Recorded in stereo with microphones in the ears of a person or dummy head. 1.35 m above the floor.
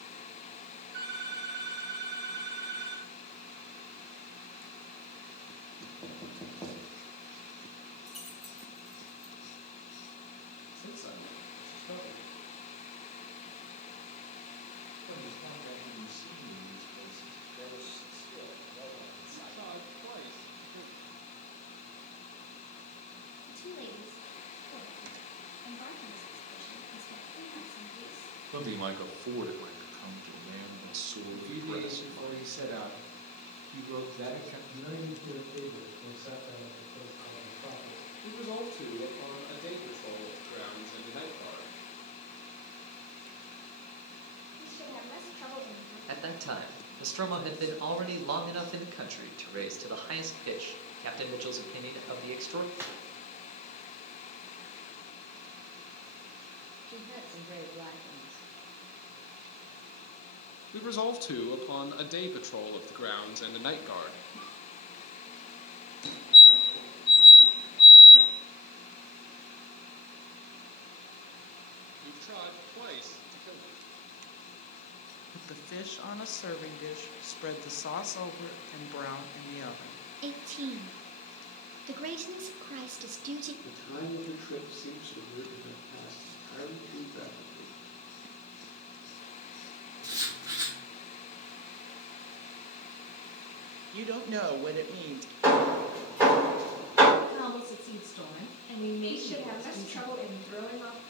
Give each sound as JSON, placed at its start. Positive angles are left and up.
{"t": 0.9, "sound": "a phone ringing", "side_deg": -60, "distance_m": 1.5}
{"t": 5.8, "sound": "knocking", "side_deg": 0, "distance_m": 1.0}
{"t": 8.1, "sound": "keys jangling", "side_deg": 0, "distance_m": 1.6}
{"t": 10.8, "sound": "a man speaking", "side_deg": 65, "distance_m": 1.1}
{"t": 15.1, "sound": "a man speaking", "side_deg": 60, "distance_m": 1.8}
{"t": 17.6, "sound": "a man speaking", "side_deg": 15, "distance_m": 2.0}
{"t": 19.3, "sound": "a man speaking", "side_deg": -60, "distance_m": 0.6}
{"t": 23.5, "sound": "a woman speaking", "side_deg": 45, "distance_m": 1.7}
{"t": 28.5, "sound": "a man speaking", "side_deg": -75, "distance_m": 1.0}
{"t": 31.3, "sound": "a man speaking", "side_deg": -80, "distance_m": 1.0}
{"t": 34.7, "sound": "a man speaking", "side_deg": -25, "distance_m": 2.0}
{"t": 38.2, "sound": "a man speaking", "side_deg": 50, "distance_m": 0.9}
{"t": 44.6, "sound": "a woman speaking", "side_deg": 15, "distance_m": 1.7}
{"t": 46.1, "sound": "a man speaking", "side_deg": -80, "distance_m": 1.1}
{"t": 52.7, "sound": "a gunshot", "side_deg": -10, "distance_m": 0.8}
{"t": 56.9, "sound": "a woman speaking", "side_deg": -15, "distance_m": 1.0}
{"t": 60.7, "sound": "a man speaking", "side_deg": 80, "distance_m": 0.6}
{"t": 64.3, "sound": "a cough", "side_deg": 35, "distance_m": 1.6}
{"t": 66.0, "sound": "a fire alarm", "side_deg": 25, "distance_m": 1.0}
{"t": 72.0, "sound": "a man speaking", "side_deg": -50, "distance_m": 0.8}
{"t": 75.3, "sound": "a woman speaking", "side_deg": 60, "distance_m": 0.5}
{"t": 80.2, "sound": "a woman speaking", "side_deg": -40, "distance_m": 0.8}
{"t": 83.6, "sound": "a man speaking", "side_deg": 80, "distance_m": 1.4}
{"t": 90.0, "sound": "writing", "side_deg": -15, "distance_m": 1.0}
{"t": 93.9, "sound": "a woman speaking", "side_deg": -55, "distance_m": 0.5}
{"t": 95.4, "sound": "hammering", "side_deg": -15, "distance_m": 3.5}
{"t": 97.2, "sound": "a woman speaking", "side_deg": 70, "distance_m": 1.2}
{"t": 99.1, "sound": "a woman speaking", "side_deg": 10, "distance_m": 2.5}